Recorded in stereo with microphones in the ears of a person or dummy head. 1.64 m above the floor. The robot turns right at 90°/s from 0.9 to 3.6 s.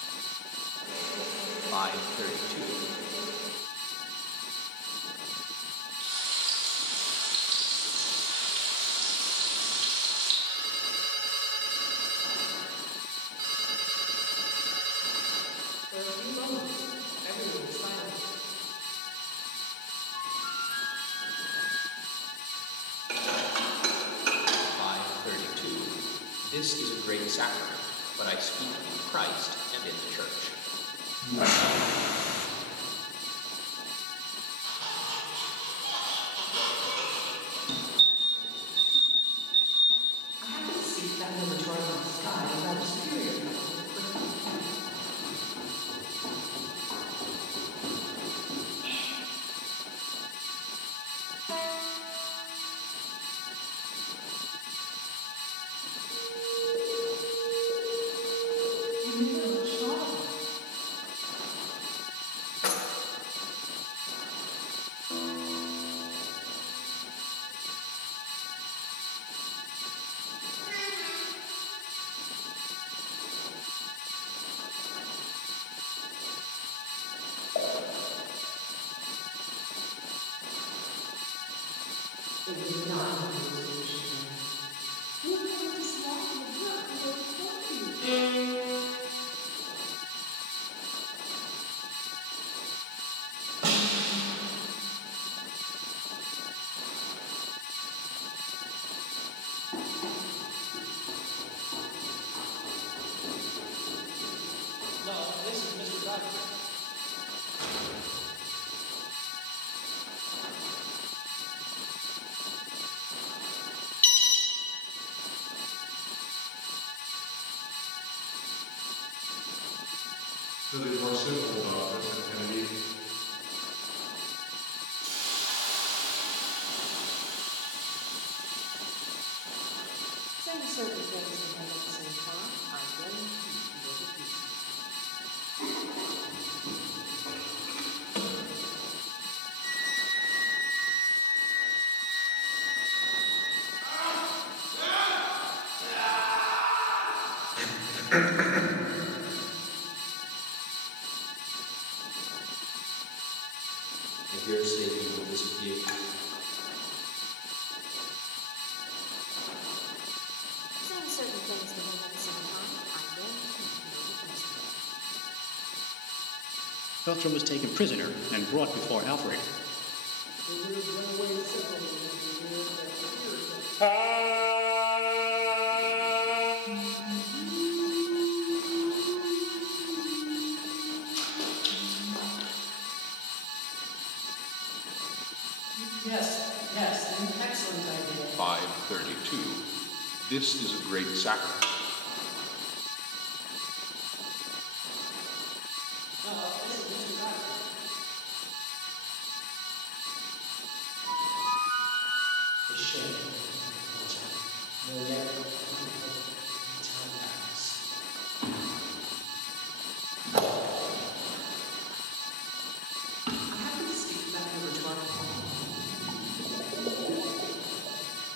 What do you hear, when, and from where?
1.7 s a man speaking: 150° left, 0.6 m; by 2.9 s 105° right, 0.6 m
6.0 s frying: 40° right (ahead or behind), 4 m
10.4 s a ringtone: 20° right (ahead or behind), 1.3 m
15.9 s a woman speaking: 45° left (ahead or behind), 2.5 m
20.1 s a flute: 15° left (ahead or behind), 1.5 m
23.1 s dishes clattering: 65° right (ahead or behind), 1.8 m
24.8 s a man speaking: 55° left (ahead or behind), 1.2 m
31.2 s a whoosh: 60° left (ahead or behind), 0.6 m
34.6 s a squeak: 50° right (ahead or behind), 4 m
37.7 s a fire alarm: 35° right (ahead or behind), 1.6 m
40.4 s a woman speaking: 10° right (ahead or behind), 2.5 m
44.1 s running footsteps: 50° right (ahead or behind), 2.5 m; by 48.7 s 25° right (ahead or behind), 3.5 m
48.8 s whispering: 10° right (ahead or behind), 4 m
51.5 s a guitar: 5° right (ahead or behind), 1.1 m
56.1 s an alarm: 60° right (ahead or behind), 2.5 m
59.0 s a woman speaking: 35° right (ahead or behind), 1.3 m
62.6 s keys jangling: 50° left (ahead or behind), 1.2 m
65.1 s a guitar: 30° left (ahead or behind), 2.5 m
70.6 s a child speaking: 70° right (ahead or behind), 3 m
77.5 s a pop: 40° left (ahead or behind), 3.5 m
82.5 s a woman speaking: 65° right (ahead or behind), 3 m
85.2 s a woman speaking: 60° left (ahead or behind), 3 m
88.0 s a violin: 60° left (ahead or behind), 3 m
93.6 s a snare drum: 65° right (ahead or behind), 4 m
99.7 s running footsteps: 15° left (ahead or behind), 3.5 m; by 104.9 s 25° right (ahead or behind), 5.5 m
105.0 s a man speaking: 35° right (ahead or behind), 1.9 m
107.6 s an explosion: 85° right, 1.0 m
114.0 s an alarm: 10° left (ahead or behind), 2 m
120.7 s a man speaking: 50° left (ahead or behind), 3 m
125.0 s a hiss: 40° right (ahead or behind), 2 m
130.4 s a woman speaking: 35° right (ahead or behind), 0.8 m
135.6 s writing: 55° right (ahead or behind), 1.0 m
138.2 s a thud: 40° left (ahead or behind), 1.5 m
139.6 s a flute: 30° right (ahead or behind), 4 m
143.8 s a scream: 50° right (ahead or behind), 4 m
147.6 s throat clearing: centre (ahead or behind), 1.7 m
154.3 s a man speaking: 55° left (ahead or behind), 2.5 m
155.8 s a clink: 65° left (ahead or behind), 1.3 m
160.8 s a woman speaking: 65° left (ahead or behind), 0.7 m
167.1 s a man speaking: 50° left (ahead or behind), 0.6 m
170.5 s a woman speaking: 55° left (ahead or behind), 1.1 m
173.8 s singing: 25° left (ahead or behind), 0.6 m
176.7 s singing: 10° right (ahead or behind), 3 m
181.2 s running footsteps: 45° left (ahead or behind), 4 m; by 182.5 s 50° left (ahead or behind), 3 m
185.8 s a man speaking: 30° left (ahead or behind), 3.5 m
188.4 s a man speaking: 5° left (ahead or behind), 0.8 m
191.6 s a snare drum: 40° right (ahead or behind), 0.8 m
196.2 s a man speaking: 40° right (ahead or behind), 2 m
201.1 s a flute: 30° right (ahead or behind), 1.1 m
202.7 s a man speaking: 45° right (ahead or behind), 3 m
208.4 s a thud: 40° right (ahead or behind), 1.3 m
213.5 s a woman speaking: 55° right (ahead or behind), 1.8 m
215.1 s a splash: 30° right (ahead or behind), 0.6 m